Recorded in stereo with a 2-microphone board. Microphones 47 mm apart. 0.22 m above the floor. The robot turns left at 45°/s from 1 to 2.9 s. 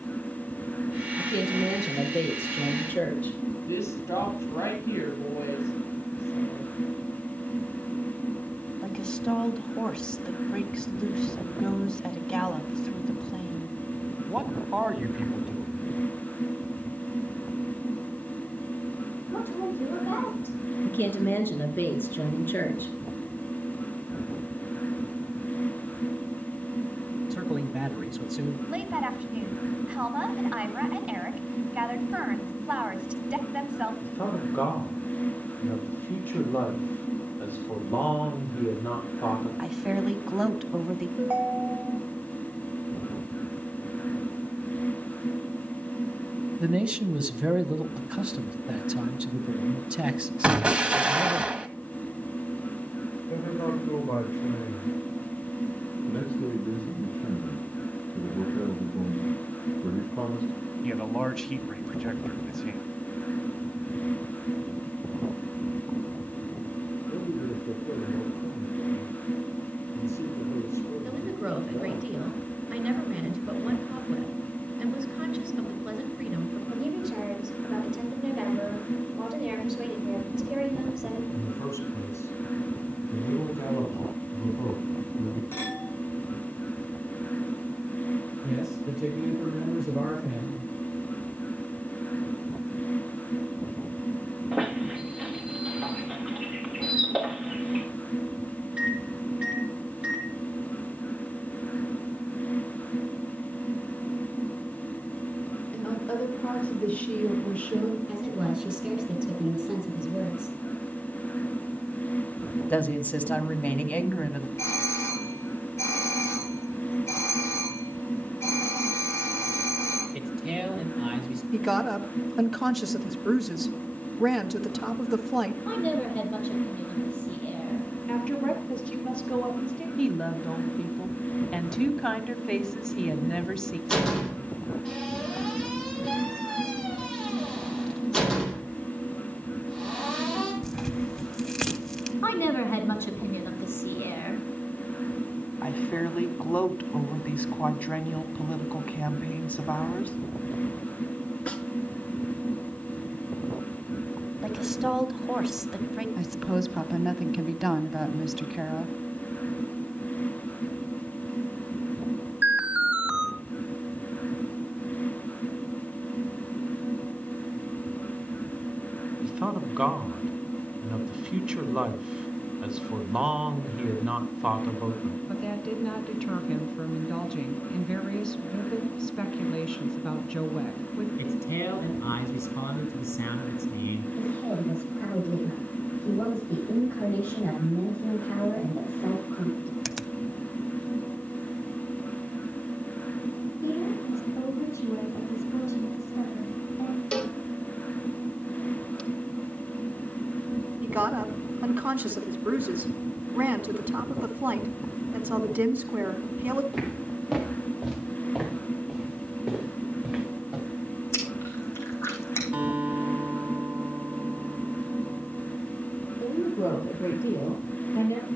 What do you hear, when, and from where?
1.2 s a woman speaking: 110° left, 4 m; by 3.4 s 35° left, 4 m
3.7 s a woman speaking: 75° left (ahead or behind), 5.5 m
8.8 s a woman speaking: 20° left (ahead or behind), 1.0 m
14.3 s a man speaking: 15° right (ahead or behind), 1.6 m
19.3 s a woman speaking: 45° left (ahead or behind), 8 m
20.9 s a woman speaking: 45° left (ahead or behind), 2.5 m
27.3 s a man speaking: 10° right (ahead or behind), 1.0 m
28.7 s a woman speaking: 25° right (ahead or behind), 1.9 m
34.0 s a man speaking: 40° left (ahead or behind), 7 m
39.6 s a woman speaking: 10° right (ahead or behind), 1.5 m
41.2 s a ringtone: 35° right (ahead or behind), 0.8 m
46.6 s a man speaking: 25° right (ahead or behind), 1.2 m
50.4 s an explosion: 25° right (ahead or behind), 1.4 m
53.3 s a man speaking: 70° left (ahead or behind), 5.5 m
56.1 s a man speaking: 25° left (ahead or behind), 9.5 m
60.8 s a man speaking: 10° left (ahead or behind), 1.1 m
67.1 s a man speaking: 75° left (ahead or behind), 5.5 m
71.0 s a woman speaking: 25° right (ahead or behind), 3.5 m
76.7 s a woman speaking: 15° right (ahead or behind), 6 m
81.3 s a man speaking: 75° left (ahead or behind), 5.5 m
85.5 s a clink: 50° left (ahead or behind), 9 m
88.4 s a man speaking: 20° right (ahead or behind), 8 m
94.5 s a squeak: 5° right (ahead or behind), 4.5 m
98.8 s a microwave: 25° right (ahead or behind), 5 m
105.7 s a woman speaking: 25° left (ahead or behind), 4.5 m
108.1 s a woman speaking: 20° right (ahead or behind), 6 m
112.7 s a woman speaking: 35° left (ahead or behind), 1.5 m
114.6 s a doorbell: 65° left (ahead or behind), 7.5 m
120.1 s a man speaking: 10° right (ahead or behind), 4.5 m
121.5 s a woman speaking: centre (ahead or behind), 0.9 m
125.7 s a woman speaking: 25° left (ahead or behind), 7.5 m
128.1 s a woman speaking: 25° left (ahead or behind), 4.5 m
130.0 s a woman speaking: 15° left (ahead or behind), 1.3 m
133.9 s a door slam: 10° left (ahead or behind), 6 m
140.6 s tearing paper: 10° left (ahead or behind), 1.4 m
142.2 s a woman speaking: 55° left (ahead or behind), 2.5 m
145.6 s a woman speaking: 35° left (ahead or behind), 1.2 m
151.5 s a snare drum: 25° left (ahead or behind), 1.2 m
154.4 s a woman speaking: 10° right (ahead or behind), 1.2 m
156.2 s a woman speaking: 5° right (ahead or behind), 1.2 m
162.4 s an alarm: 35° right (ahead or behind), 2.5 m
169.2 s a man speaking: 20° right (ahead or behind), 1.4 m
175.3 s a woman speaking: 15° left (ahead or behind), 2.5 m
181.2 s a man speaking: 65° left (ahead or behind), 4 m
184.2 s a woman speaking: 35° left (ahead or behind), 10 m
189.8 s a finger snap: centre (ahead or behind), 0.8 m
193.6 s a woman speaking: 80° left, 6.5 m
197.1 s a cowbell: 20° left (ahead or behind), 1.1 m
200.8 s a woman speaking: 45° right (ahead or behind), 1.5 m
206.7 s footsteps: 5° left (ahead or behind), 7.5 m; by 210.6 s 15° right (ahead or behind), 6.5 m
211.1 s chewing: 65° left (ahead or behind), 3 m
212.5 s a guitar: 40° right (ahead or behind), 1.5 m
216.2 s a woman speaking: 80° left, 7.5 m